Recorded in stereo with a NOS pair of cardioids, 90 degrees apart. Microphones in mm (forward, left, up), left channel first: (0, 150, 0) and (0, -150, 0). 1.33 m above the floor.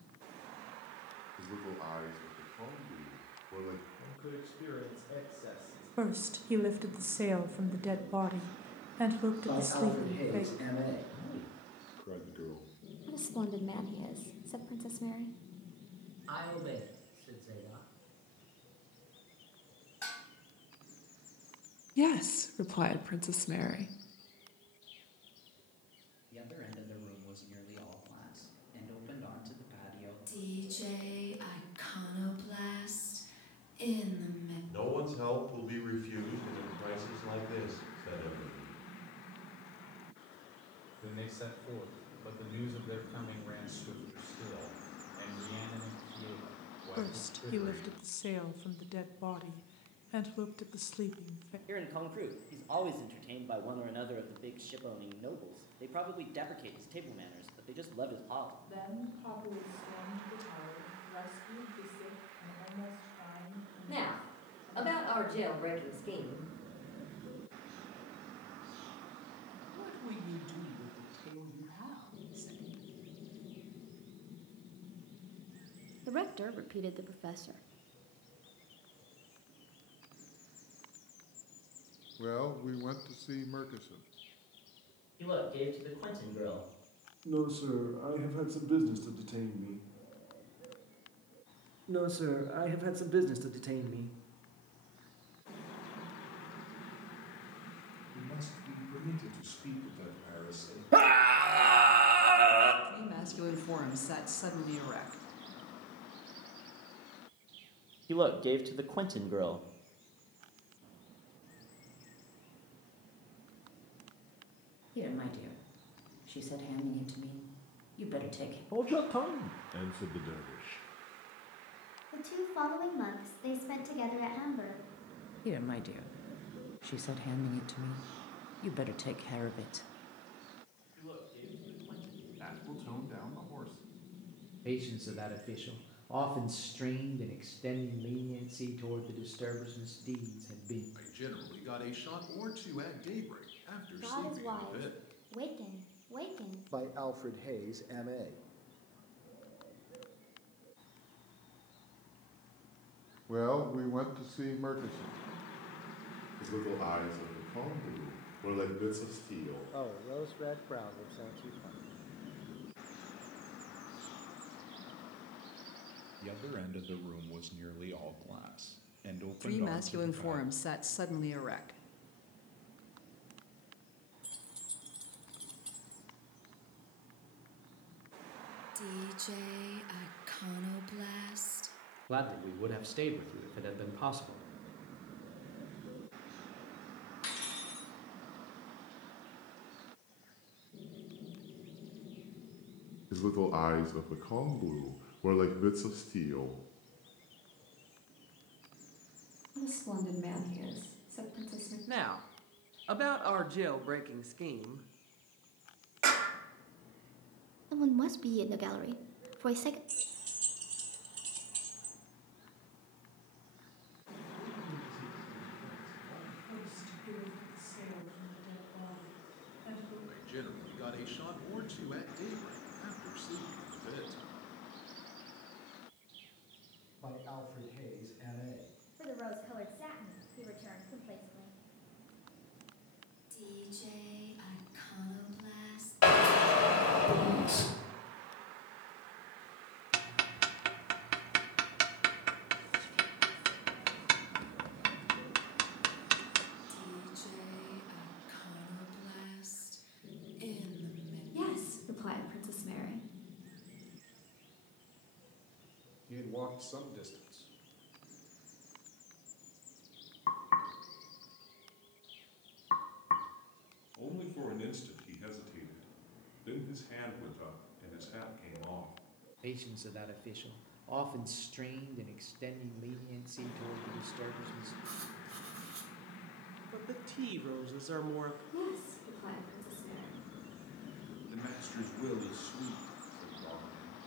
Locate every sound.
1.4 s a man speaking: 15° right, 1.2 m; by 3.9 s 10° right, 2.5 m
4.0 s a man speaking: 65° left, 1.2 m
6.0 s a woman speaking: 10° right, 0.9 m
9.5 s a man speaking: 35° left, 2 m
11.1 s a man speaking: 25° left, 1.2 m
13.1 s a woman speaking: 15° left, 0.8 m
16.3 s a man speaking: 70° right, 2 m
20.0 s dishes clattering: 5° left, 4 m
22.0 s a woman speaking: 30° left, 0.5 m
26.3 s a man speaking: 30° left, 2.0 m
30.3 s a woman speaking: 70° left, 4 m
34.7 s a man speaking: 65° left, 4 m
41.0 s a man speaking: 10° left, 4 m
47.0 s a woman speaking: 70° left, 0.6 m
51.7 s a man speaking: 30° right, 1.1 m
58.6 s a woman speaking: 45° left, 3.5 m
63.9 s a woman speaking: 20° left, 3 m
69.7 s a woman speaking: 40° right, 1.7 m
76.1 s a woman speaking: 60° right, 0.7 m
82.2 s a man speaking: 40° left, 0.5 m
85.2 s a man speaking: 70° left, 4 m
87.2 s a man speaking: 20° right, 1.9 m
91.9 s a man speaking: 40° right, 1.1 m
98.1 s a man speaking: 25° left, 3 m
100.9 s a scream: 30° right, 1.2 m
102.8 s a woman speaking: 60° left, 1.2 m
108.1 s a man speaking: 15° right, 0.8 m
115.0 s a woman speaking: 40° left, 2 m
118.7 s a man speaking: 5° left, 0.7 m
122.1 s a woman speaking: 70° left, 1.5 m
125.5 s a woman speaking: 35° left, 0.6 m
131.0 s a man speaking: 55° left, 4 m
132.4 s a man speaking: straight ahead, 3.5 m
134.7 s a man speaking: straight ahead, 1.2 m
140.9 s a man speaking: 65° left, 1.4 m
143.9 s a woman speaking: 15° right, 1.5 m
146.7 s a man speaking: 10° right, 0.7 m
153.3 s a man speaking: straight ahead, 0.9 m
156.4 s a man speaking: 25° left, 2.5 m
159.7 s a man speaking: 15° left, 0.6 m
166.2 s a man speaking: 30° right, 0.8 m
169.4 s a woman speaking: 45° left, 0.5 m
174.2 s keys jangling: 5° right, 0.7 m
178.8 s a woman speaking: 30° right, 0.6 m
182.1 s a man speaking: 55° right, 1.0 m
187.2 s cutlery clinking: 55° left, 3 m
193.1 s a man speaking: 60° left, 0.6 m
199.6 s a woman speaking: 5° left, 2.5 m
201.9 s a woman speaking: 50° right, 0.6 m
206.0 s a clap: 65° right, 1.7 m
207.7 s a woman speaking: 60° right, 0.6 m
209.9 s keys jangling: 55° right, 1.5 m
214.3 s a man speaking: 65° left, 4.5 m
216.5 s a woman speaking: 55° left, 4 m
220.1 s a man speaking: 50° left, 1.3 m
227.0 s a man speaking: 5° left, 4 m
229.0 s a woman speaking: 5° left, 1.4 m
233.3 s a woman speaking: 70° left, 4.5 m
236.0 s a drill: 65° left, 4 m
239.9 s ticking: 65° right, 0.6 m
246.7 s a woman speaking: 30° left, 1.8 m
251.3 s a woman speaking: 60° left, 1.8 m
256.1 s a man speaking: straight ahead, 1.6 m
260.3 s knocking: 25° left, 0.8 m
264.0 s a man speaking: 45° left, 2.5 m
269.4 s a man speaking: 30° right, 1.0 m
274.8 s writing: 45° right, 1.6 m
276.7 s a woman speaking: 50° right, 1.0 m
278.5 s a woman speaking: 45° left, 3.5 m
281.3 s a man speaking: 55° left, 1.8 m